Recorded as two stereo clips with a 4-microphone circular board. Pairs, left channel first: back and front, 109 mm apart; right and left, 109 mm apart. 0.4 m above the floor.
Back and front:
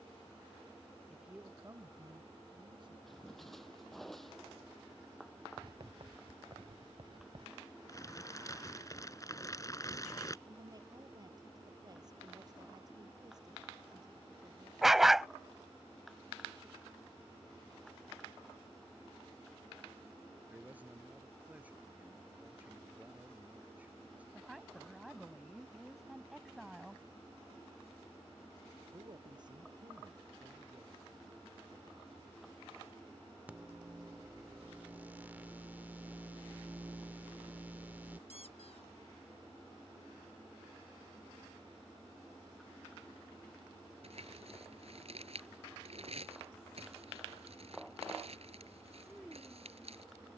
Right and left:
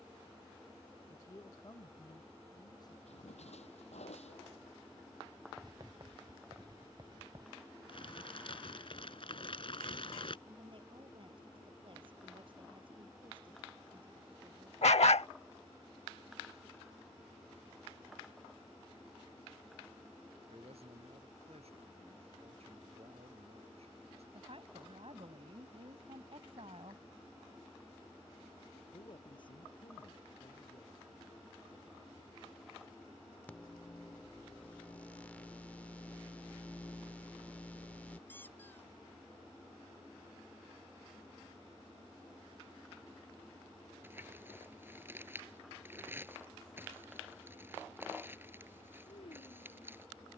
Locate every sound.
1.1 s a woman speaking: 100° right; by 3.0 s 40° right
3.1 s a splash: 95° right
5.6 s writing: 40° left
7.9 s crumpling: 125° right
10.5 s a woman speaking: 50° left
14.8 s a dog barking: 90° right
20.5 s a man speaking: 75° left
24.3 s a woman speaking: 90° left
28.9 s a man speaking: 50° right
33.5 s a microwave: 40° right
38.3 s a squeak: 160° right
44.0 s crumpling: 20° left
49.0 s a child speaking: 90° right